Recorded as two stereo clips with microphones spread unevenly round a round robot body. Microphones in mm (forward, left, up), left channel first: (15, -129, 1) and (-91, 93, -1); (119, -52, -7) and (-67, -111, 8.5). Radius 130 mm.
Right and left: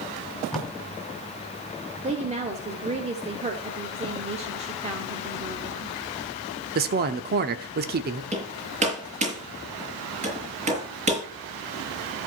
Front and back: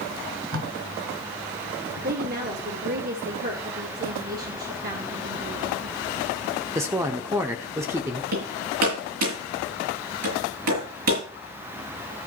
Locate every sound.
0.2 s tape being pulled: 150° right, 3 m
2.0 s a woman speaking: 170° left, 1.4 m
6.8 s a woman speaking: 120° left, 0.8 m
8.3 s hammering: straight behind, 6 m